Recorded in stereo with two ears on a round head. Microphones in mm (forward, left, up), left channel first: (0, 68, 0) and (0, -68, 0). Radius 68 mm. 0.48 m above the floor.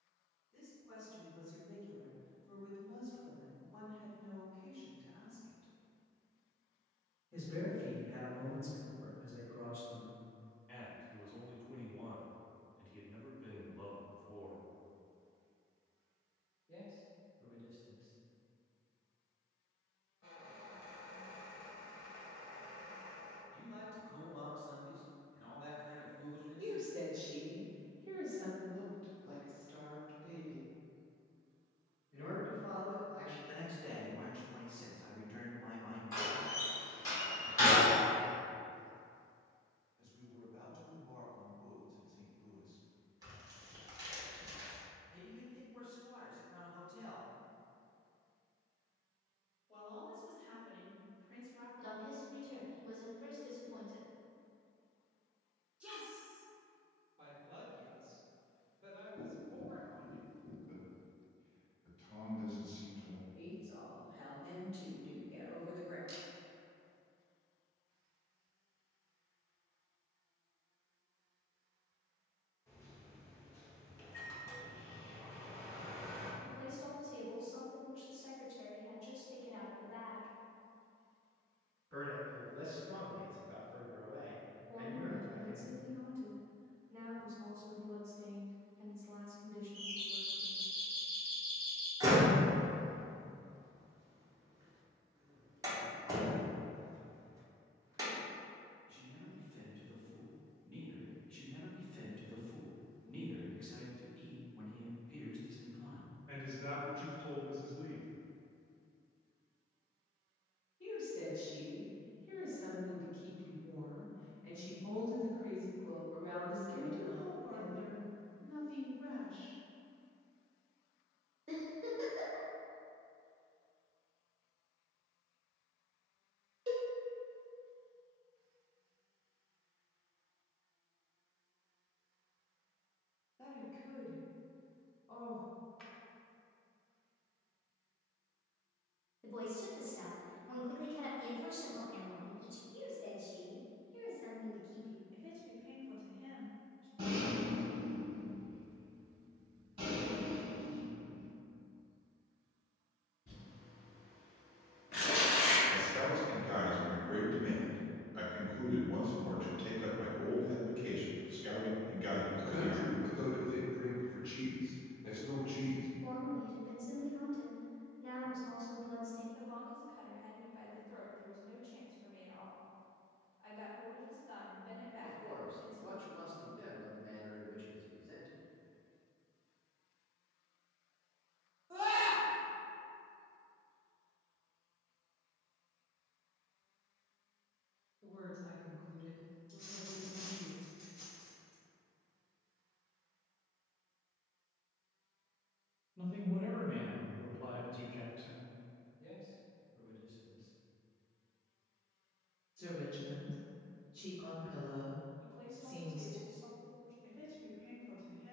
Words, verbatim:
This question was irregular, for with most women one had no occasion to ask it. His bare feet had a moment's comfort as they crossed the room. And he was only twenty-one, and he had never been in love before. Yes, from a distance. You like Tacoma on Sundays and all that kind of foolishness? You said she. Here is some who looked like a starved baby. In order to follow it, I sh- The next day, March twenty-sixth, I returned to my mind. As we were about to embark on the road to Saint Louis. Maybe you think we're squatters that run a hotel. While all this was happening, Prince Rafi on his return was at first disappointed. Yes! By blood, yes. But I was born on it. But, but Tom doesn't seem to... Beats all. How them two do get over the ground. He placed on the table something which the secretary had just taken out of the bag. Burnett pulled less strongly as he got further away. One I knew it, I knew it simply haunted. Now it was also blood-stained, and its last condition was worse than He should never be fed to the full. Neither, he should never be fed to the full. Neither excited to eat when he appears disinclined. And is that what you've told Missus Lee? You said she. Here is some who would keep you warm. And she folded the crazy quilt around the scary dog. No, Arthur. Nothing rash. That I could. Oh. The boys took the stuff and quickly cut up the unfortunate little animal in each. Here, said she. Here is some who would keep you. If it to be painful to him. As scouts and guides are in great demand, I've concluded once more to take up my old avocation of scouting and guiding to the Army. A country without a thick drink for cheese. There's no cheese. Formerly it had been simply haunted. Now it was also blood-stained. So long as the cutter had me by the throat, there was no chance for me at all. I got hold of his thumb and bent it back. Of course, and much must depend on the manner in which it is presented. Ah! The words, I concluded, were hardly immediate. Nothing whatever, ma'am, replied Mister Jackson. Yes, from a distance. Sir Richmond, cheek on pillow, he placed on seemed the table something which, if it to be painful to him,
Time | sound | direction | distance
0.5 | a woman speaking | 20° left (ahead or behind) | 1.9 m
7.3 | a man speaking | 20° left (ahead or behind) | 1.3 m
10.7 | a man speaking | 10° left (ahead or behind) | 1.5 m
16.7 | a man speaking | 20° left (ahead or behind) | 1.4 m
20.2 | a squeak | 65° left (ahead or behind) | 1.0 m
23.5 | a man speaking | 55° left (ahead or behind) | 1.9 m
26.6 | a woman speaking | 25° right (ahead or behind) | 0.7 m
28.6 | a woman speaking | 20° left (ahead or behind) | 1.9 m
32.1 | a man speaking | 45° left (ahead or behind) | 1.8 m
33.5 | a man speaking | 5° left (ahead or behind) | 0.8 m
36.1 | a door slam | 20° left (ahead or behind) | 1.1 m
40.0 | a man speaking | 25° left (ahead or behind) | 1.0 m
43.2 | tearing paper | 25° right (ahead or behind) | 0.7 m
45.1 | a man speaking | 10° right (ahead or behind) | 0.9 m
49.7 | a woman speaking | 30° left (ahead or behind) | 2.0 m
51.8 | a woman speaking | 55° left (ahead or behind) | 1.3 m
55.8 | a woman speaking | 10° right (ahead or behind) | 0.7 m
57.2 | a woman speaking | 35° right (ahead or behind) | 0.9 m
59.2 | tapping | 5° right (ahead or behind) | 0.5 m
60.7 | a man speaking | 30° left (ahead or behind) | 1.8 m
63.3 | a woman speaking | 40° left (ahead or behind) | 1.3 m
66.1 | a camera shutter | 75° right (ahead or behind) | 0.7 m
72.7 | a microwave | 15° left (ahead or behind) | 0.7 m
76.4 | a woman speaking | 40° left (ahead or behind) | 1.7 m
81.9 | a man speaking | 25° right (ahead or behind) | 1.6 m
84.7 | a woman speaking | 20° right (ahead or behind) | 1.3 m
89.7 | a doorbell | 10° left (ahead or behind) | 1.6 m
92.0 | a door slam | 25° right (ahead or behind) | 0.7 m
98.9 | a man speaking | 10° right (ahead or behind) | 0.9 m
101.3 | a man speaking | 5° left (ahead or behind) | 0.8 m
106.3 | a man speaking | 25° right (ahead or behind) | 1.3 m
110.8 | a woman speaking | 55° left (ahead or behind) | 1.9 m
116.7 | a woman speaking | 5° left (ahead or behind) | 0.9 m
121.5 | a giggle | 45° right (ahead or behind) | 1.0 m
126.7 | a cowbell | 35° right (ahead or behind) | 0.8 m
133.4 | a woman speaking | 20° left (ahead or behind) | 0.9 m
135.8 | a drawer | centre (ahead or behind) | 0.5 m
139.2 | a woman speaking | 15° left (ahead or behind) | 0.7 m
142.7 | a woman speaking | 50° left (ahead or behind) | 1.7 m
145.1 | a woman speaking | 35° right (ahead or behind) | 0.8 m
147.0 | a rattle | 35° right (ahead or behind) | 1.0 m
153.3 | crumpling | 50° left (ahead or behind) | 1.8 m
155.7 | a man speaking | 5° left (ahead or behind) | 1.1 m
162.3 | a man speaking | 35° left (ahead or behind) | 1.0 m
166.0 | a woman speaking | 55° left (ahead or behind) | 2.0 m
169.3 | a woman speaking | 40° left (ahead or behind) | 1.9 m
175.0 | a man speaking | 15° left (ahead or behind) | 1.0 m
181.7 | a scream | 15° right (ahead or behind) | 0.9 m
188.0 | a woman speaking | 45° left (ahead or behind) | 1.9 m
189.5 | a dropped coin | 20° left (ahead or behind) | 1.5 m
196.0 | a man speaking | 10° left (ahead or behind) | 0.9 m
199.0 | a man speaking | 50° left (ahead or behind) | 1.7 m
202.6 | a woman speaking | 35° left (ahead or behind) | 1.5 m
205.2 | a woman speaking | 20° right (ahead or behind) | 0.7 m
207.0 | a woman speaking | 20° left (ahead or behind) | 1.6 m